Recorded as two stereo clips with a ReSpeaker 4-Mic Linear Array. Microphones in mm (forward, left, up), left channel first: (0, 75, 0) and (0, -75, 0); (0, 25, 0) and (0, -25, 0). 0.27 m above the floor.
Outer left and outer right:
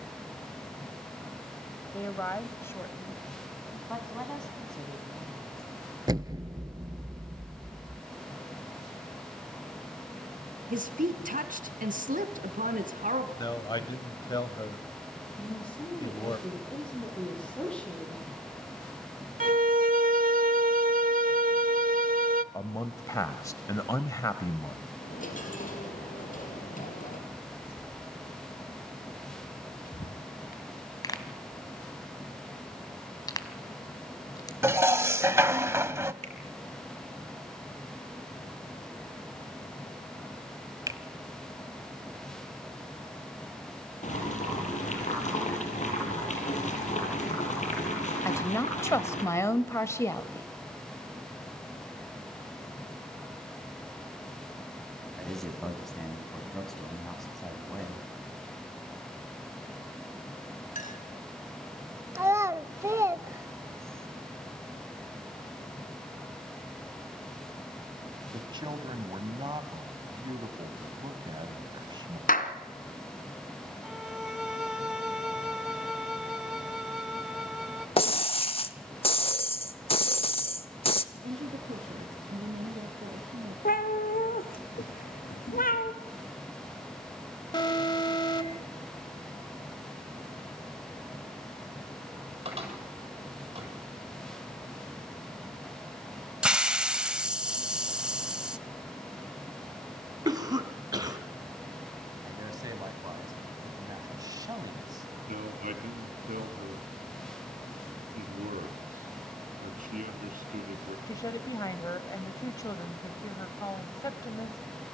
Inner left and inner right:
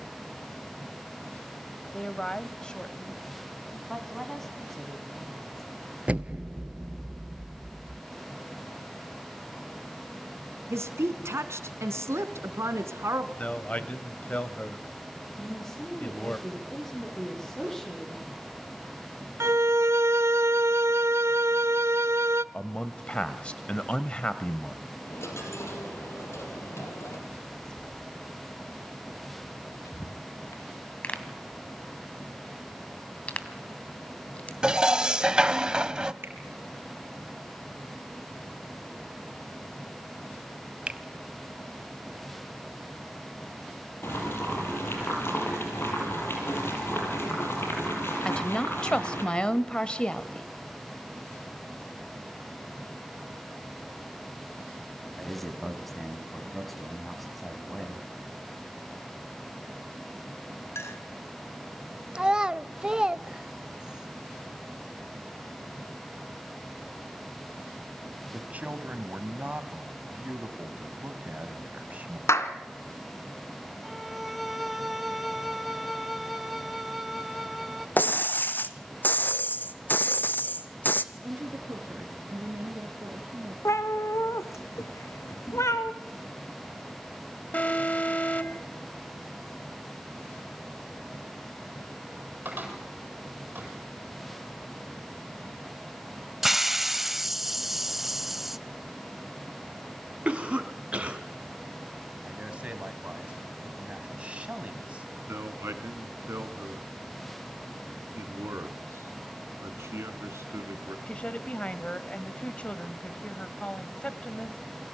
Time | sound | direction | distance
1.9 | a woman speaking | 15° left (ahead or behind) | 1.0 m
3.9 | a woman speaking | 5° left (ahead or behind) | 2.5 m
6.1 | an explosion | 25° right (ahead or behind) | 0.9 m
10.7 | a woman speaking | 65° right (ahead or behind) | 2 m
13.4 | a man speaking | 30° left (ahead or behind) | 1.3 m
15.4 | a woman speaking | 5° left (ahead or behind) | 7.5 m
19.4 | a violin | 70° right (ahead or behind) | 0.5 m
22.5 | a man speaking | 20° left (ahead or behind) | 1.1 m
25.0 | a dropped coin | 60° left (ahead or behind) | 4.5 m
27.3 | footsteps | 15° right (ahead or behind) | 0.9 m
31.0 | a pop | 25° left (ahead or behind) | 2.5 m
34.6 | dishes clattering | 15° right (ahead or behind) | 0.8 m
36.2 | a finger snap | 45° right (ahead or behind) | 6 m
40.9 | a finger snap | 25° right (ahead or behind) | 1.1 m
44.0 | boiling | 55° left (ahead or behind) | 6 m
48.2 | a woman speaking | 20° left (ahead or behind) | 1.1 m
55.2 | a man speaking | centre (ahead or behind) | 2.5 m
60.8 | a clink | 60° left (ahead or behind) | 1.7 m
62.1 | a child speaking | 20° right (ahead or behind) | 0.6 m
68.3 | a man speaking | 30° right (ahead or behind) | 2 m
72.3 | a clap | 70° left (ahead or behind) | 2 m
73.8 | a violin | 5° right (ahead or behind) | 1.4 m
78.0 | breaking glass | 40° left (ahead or behind) | 1.0 m
81.1 | a woman speaking | 45° right (ahead or behind) | 3.5 m
83.7 | a cat meowing | 75° left (ahead or behind) | 1.9 m
87.5 | an alarm | 30° left (ahead or behind) | 1.3 m
92.5 | a cupboard door | 40° right (ahead or behind) | 7.5 m
96.4 | a hiss | 5° right (ahead or behind) | 0.6 m
100.2 | a cough | 25° right (ahead or behind) | 3 m
102.2 | a man speaking | 25° right (ahead or behind) | 2.5 m
105.3 | a man speaking | 65° right (ahead or behind) | 2.5 m
111.1 | a woman speaking | 25° left (ahead or behind) | 1.2 m